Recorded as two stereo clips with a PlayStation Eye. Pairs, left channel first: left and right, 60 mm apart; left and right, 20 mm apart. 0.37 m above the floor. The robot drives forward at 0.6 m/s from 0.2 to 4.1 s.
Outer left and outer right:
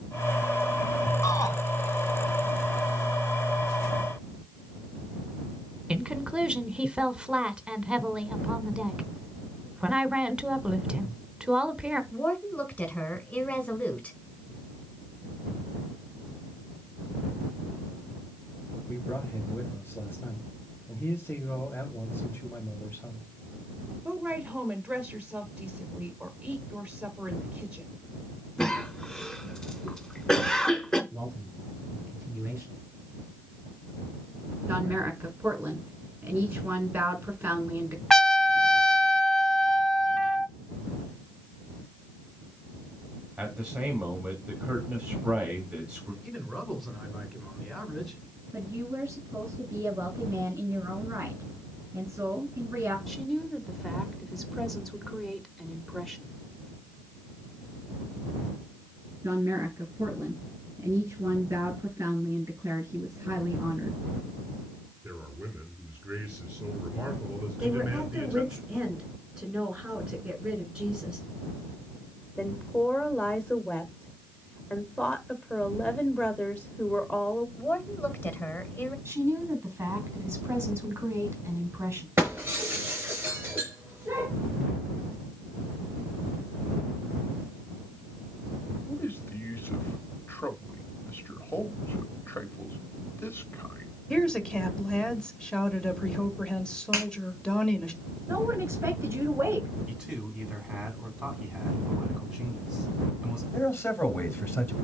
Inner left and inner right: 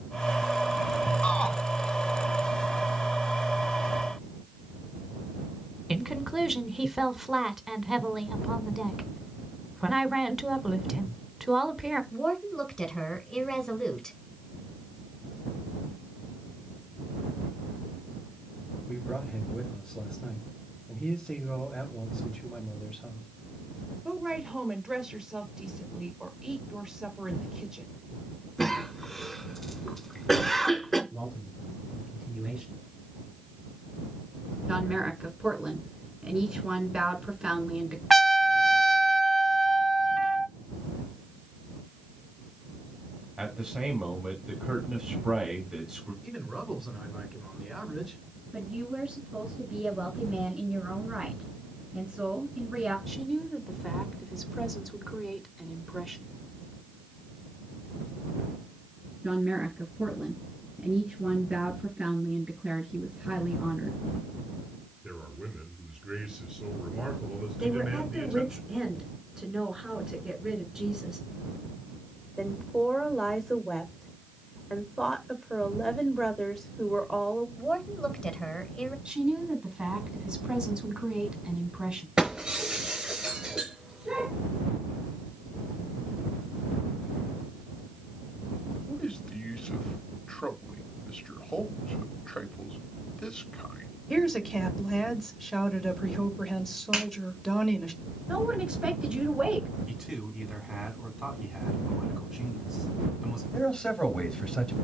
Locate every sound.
1.2 s a shout: 60° left (ahead or behind), 4.5 m
5.9 s a woman speaking: 15° right (ahead or behind), 0.9 m
12.1 s a woman speaking: 25° left (ahead or behind), 1.5 m
18.9 s a man speaking: 40° left (ahead or behind), 2 m
24.1 s a woman speaking: 20° right (ahead or behind), 1.0 m
28.6 s a cough: 10° left (ahead or behind), 1.4 m
31.1 s a man speaking: 40° right (ahead or behind), 4.5 m
34.7 s a woman speaking: 30° right (ahead or behind), 3.5 m
38.1 s a trumpet: 10° left (ahead or behind), 0.5 m
43.4 s a man speaking: 15° right (ahead or behind), 2 m
46.2 s a man speaking: centre (ahead or behind), 3.5 m
48.5 s a woman speaking: 50° right (ahead or behind), 4 m
53.1 s a woman speaking: 5° left (ahead or behind), 1.1 m
59.2 s a woman speaking: 50° right (ahead or behind), 5 m
65.0 s a man speaking: 25° right (ahead or behind), 6 m
67.6 s a woman speaking: 15° right (ahead or behind), 4.5 m
72.4 s a woman speaking: 20° left (ahead or behind), 0.9 m
77.6 s a woman speaking: 35° left (ahead or behind), 1.4 m
79.0 s a woman speaking: 45° right (ahead or behind), 3 m
82.2 s breaking glass: 35° right (ahead or behind), 4 m
88.9 s a man speaking: 40° left (ahead or behind), 1.4 m
94.1 s a woman speaking: 15° left (ahead or behind), 1.5 m
96.9 s a clap: 40° right (ahead or behind), 4 m
98.3 s a man speaking: 45° right (ahead or behind), 2.5 m
99.9 s a man speaking: 15° right (ahead or behind), 3.5 m
103.5 s a man speaking: 40° left (ahead or behind), 1.8 m